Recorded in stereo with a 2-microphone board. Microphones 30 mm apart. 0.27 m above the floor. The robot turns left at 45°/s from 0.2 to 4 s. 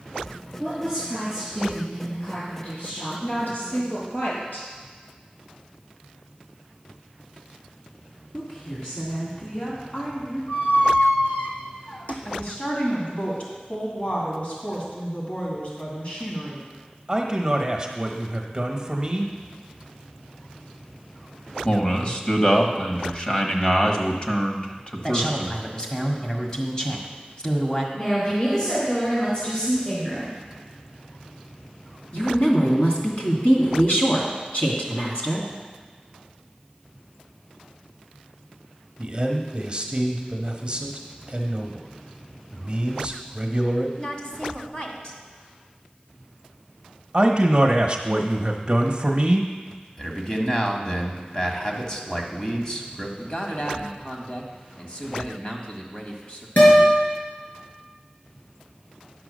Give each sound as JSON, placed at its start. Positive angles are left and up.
{"t": 0.6, "sound": "a woman speaking", "azimuth_deg": -130, "distance_m": 5.5}
{"t": 3.2, "sound": "a woman speaking", "azimuth_deg": 130, "distance_m": 4.5}
{"t": 8.3, "sound": "a woman speaking", "side_deg": 45, "distance_m": 2.5}
{"t": 10.5, "sound": "a squeak", "side_deg": 55, "distance_m": 1.4}
{"t": 12.2, "sound": "a woman speaking", "side_deg": 50, "distance_m": 2.5}
{"t": 17.1, "sound": "a man speaking", "side_deg": -25, "distance_m": 1.1}
{"t": 21.6, "sound": "a man speaking", "side_deg": 35, "distance_m": 1.3}
{"t": 25.0, "sound": "a man speaking", "side_deg": 30, "distance_m": 1.7}
{"t": 27.9, "sound": "a woman speaking", "side_deg": 35, "distance_m": 3.0}
{"t": 32.1, "sound": "a woman speaking", "side_deg": 50, "distance_m": 2.5}
{"t": 39.0, "sound": "a man speaking", "side_deg": -30, "distance_m": 1.2}
{"t": 44.0, "sound": "a woman speaking", "side_deg": 35, "distance_m": 2.0}
{"t": 47.1, "sound": "a man speaking", "side_deg": -25, "distance_m": 1.0}
{"t": 50.0, "sound": "a man speaking", "side_deg": 25, "distance_m": 1.5}
{"t": 53.2, "sound": "a man speaking", "side_deg": 35, "distance_m": 1.7}
{"t": 56.6, "sound": "a guitar", "side_deg": 75, "distance_m": 5.0}